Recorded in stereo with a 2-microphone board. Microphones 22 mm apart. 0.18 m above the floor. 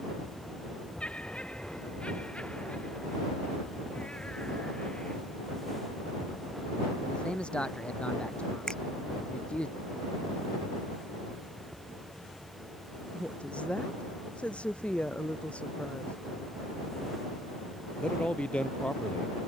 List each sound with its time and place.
1.0 s laughter: 70° left (ahead or behind); by 5.2 s 60° left (ahead or behind)
7.1 s a man speaking: 55° left (ahead or behind)
8.7 s a finger snap: 25° left (ahead or behind)
13.1 s a woman speaking: 70° left (ahead or behind)
18.0 s a man speaking: 70° left (ahead or behind)